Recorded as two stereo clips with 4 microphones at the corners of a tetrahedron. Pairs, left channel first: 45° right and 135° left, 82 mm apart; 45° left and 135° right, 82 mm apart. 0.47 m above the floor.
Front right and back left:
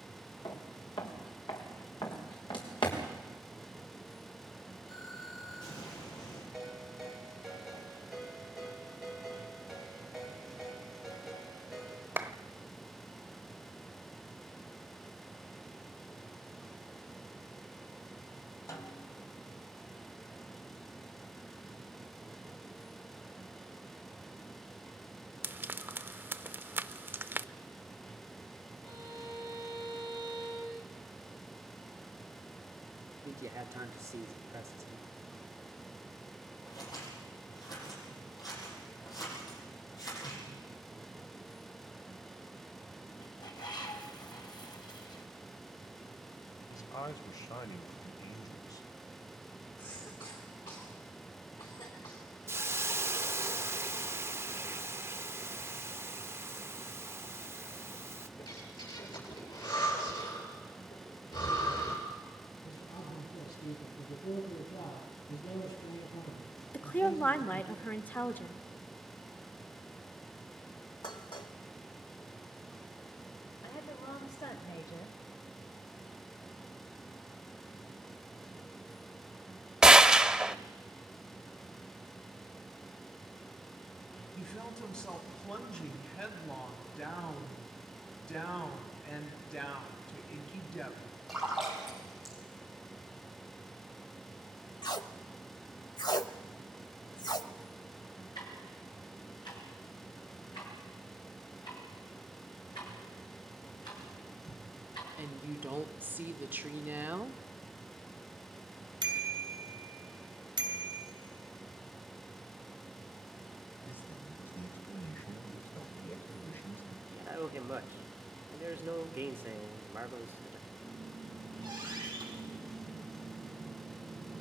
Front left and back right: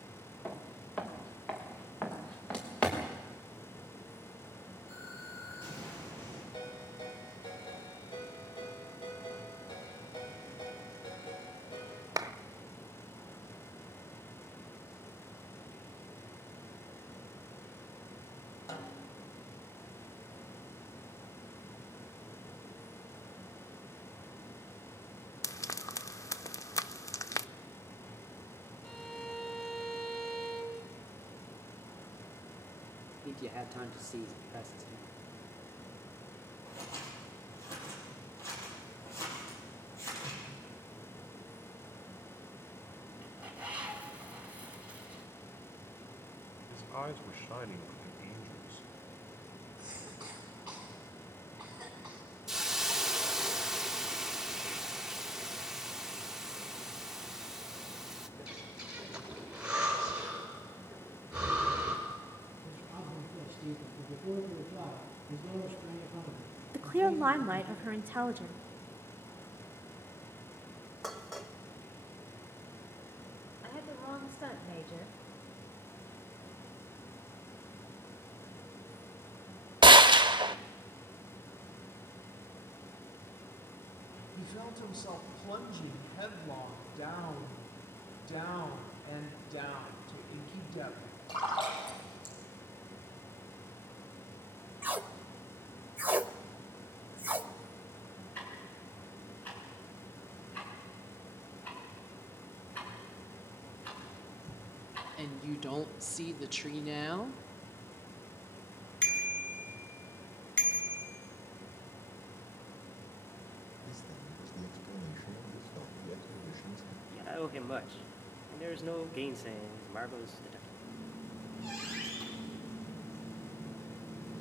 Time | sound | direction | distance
0.5 | footsteps | 35° right | 4.5 m
4.9 | an explosion | 10° right | 8.5 m
6.5 | a ringtone | 50° left | 6 m
12.2 | a clap | 165° right | 1.0 m
18.7 | a snare drum | straight ahead | 2.5 m
25.4 | frying | 80° left | 0.5 m
28.8 | a violin | 125° left | 4 m
33.2 | a man speaking | 155° left | 1.1 m
36.7 | scissors | 10° right | 8 m
43.2 | a bird | 60° right | 2.5 m
46.7 | a man speaking | 15° right | 1.5 m
49.8 | a cough | 65° right | 3.5 m
52.5 | a hiss | 145° left | 0.7 m
58.4 | breathing | 55° right | 8.5 m
62.6 | a man speaking | 70° right | 7 m
66.7 | a woman speaking | 90° right | 1.0 m
71.0 | dishes clattering | 45° right | 1.3 m
73.6 | a woman speaking | 15° right | 1.6 m
79.8 | a gunshot | 145° right | 0.7 m
84.3 | a woman speaking | 35° left | 3 m
91.3 | a splash | 50° left | 6 m
94.8 | tape being pulled | 70° right | 0.9 m
98.3 | ticking | 25° right | 6.5 m
105.2 | a woman speaking | 130° left | 0.9 m
109.0 | a bicycle bell | 125° left | 3 m
113.8 | a man speaking | 15° left | 2 m
117.1 | a man speaking | 135° left | 1.0 m
120.8 | a squeak | 100° left | 6.5 m